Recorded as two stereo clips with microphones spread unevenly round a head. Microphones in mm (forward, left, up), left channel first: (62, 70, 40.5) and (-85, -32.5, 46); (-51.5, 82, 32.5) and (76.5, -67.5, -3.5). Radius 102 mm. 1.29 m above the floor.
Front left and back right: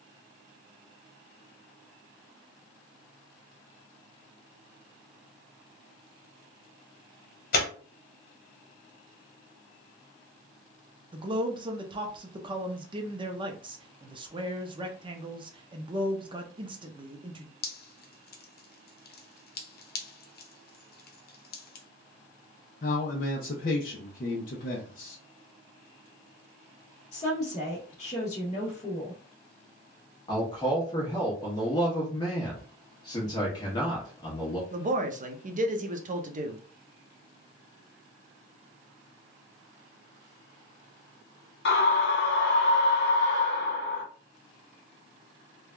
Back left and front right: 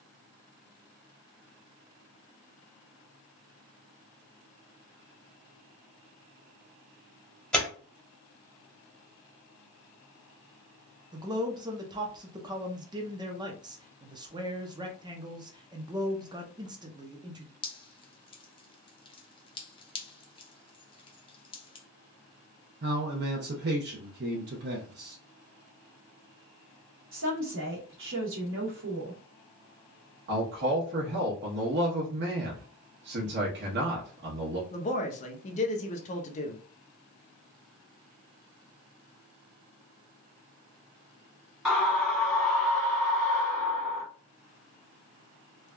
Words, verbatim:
The globes on the tops of the columns dimmed their lights, and the squares, rectangles, and globes got instantly into... How emancipation came to pass. Some say it shows you're no fool. I'll call for help on the love of man, since I cannot on the love... Laboriously, he did as he was told to do.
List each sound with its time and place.
7.5 s tearing paper: 55° left, 1.0 m
11.1 s a man speaking: 95° right, 0.6 m
17.6 s dripping: 60° left, 0.7 m
22.8 s a man speaking: 10° right, 0.6 m
27.1 s a woman speaking: 25° right, 1.0 m
30.3 s a man speaking: 30° right, 0.9 m
34.7 s a man speaking: 175° right, 0.7 m
41.6 s a scream: 35° left, 1.1 m